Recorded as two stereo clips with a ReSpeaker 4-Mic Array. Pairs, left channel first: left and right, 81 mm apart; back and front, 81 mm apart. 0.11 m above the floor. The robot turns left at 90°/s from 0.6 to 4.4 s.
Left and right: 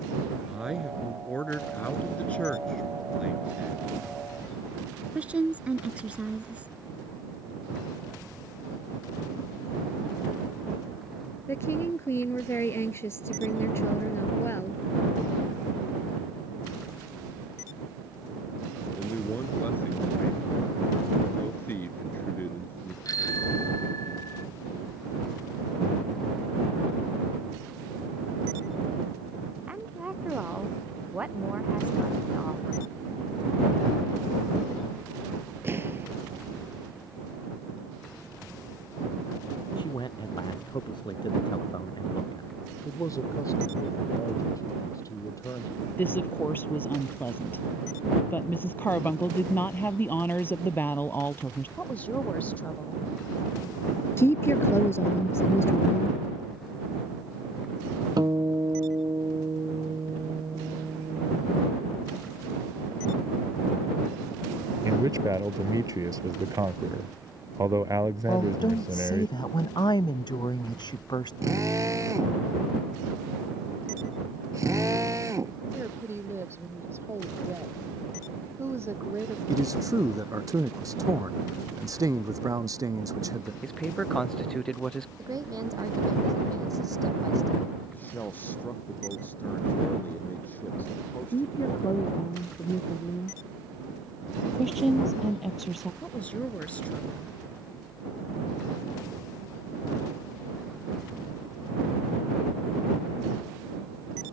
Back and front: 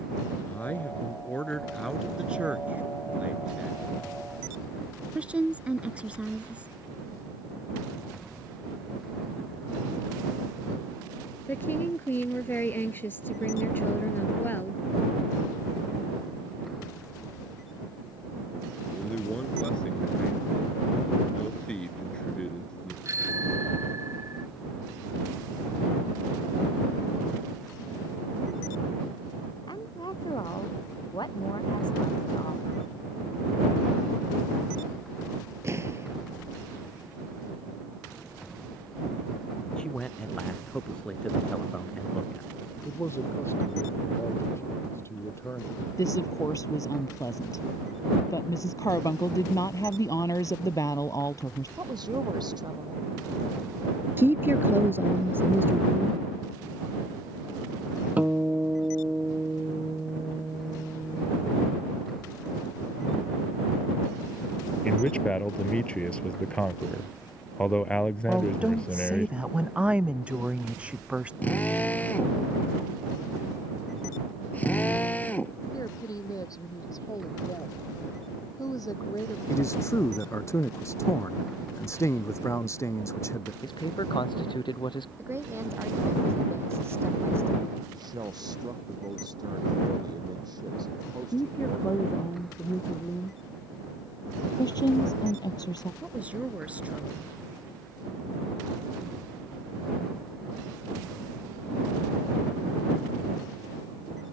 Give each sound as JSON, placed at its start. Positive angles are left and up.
{"t": 0.5, "sound": "a man speaking", "azimuth_deg": -155}
{"t": 5.2, "sound": "a woman speaking", "azimuth_deg": -45}
{"t": 11.5, "sound": "a woman speaking", "azimuth_deg": 130}
{"t": 18.9, "sound": "a man speaking", "azimuth_deg": 110}
{"t": 23.1, "sound": "a bicycle bell", "azimuth_deg": 50}
{"t": 29.7, "sound": "a woman speaking", "azimuth_deg": -165}
{"t": 35.6, "sound": "an explosion", "azimuth_deg": -40}
{"t": 39.8, "sound": "a man speaking", "azimuth_deg": 100}
{"t": 42.9, "sound": "a man speaking", "azimuth_deg": 125}
{"t": 46.0, "sound": "a woman speaking", "azimuth_deg": 145}
{"t": 51.8, "sound": "a woman speaking", "azimuth_deg": 20}
{"t": 54.2, "sound": "a woman speaking", "azimuth_deg": 50}
{"t": 58.2, "sound": "a guitar", "azimuth_deg": -70}
{"t": 64.8, "sound": "a man speaking", "azimuth_deg": -110}
{"t": 68.3, "sound": "a woman speaking", "azimuth_deg": 75}
{"t": 71.4, "sound": "a drill", "azimuth_deg": -115}
{"t": 75.7, "sound": "a woman speaking", "azimuth_deg": -145}
{"t": 79.5, "sound": "a man speaking", "azimuth_deg": -130}
{"t": 83.6, "sound": "a man speaking", "azimuth_deg": 170}
{"t": 85.2, "sound": "a woman speaking", "azimuth_deg": -55}
{"t": 87.9, "sound": "a man speaking", "azimuth_deg": 25}
{"t": 91.3, "sound": "a woman speaking", "azimuth_deg": 125}
{"t": 94.6, "sound": "a woman speaking", "azimuth_deg": 180}
{"t": 96.0, "sound": "a woman speaking", "azimuth_deg": 45}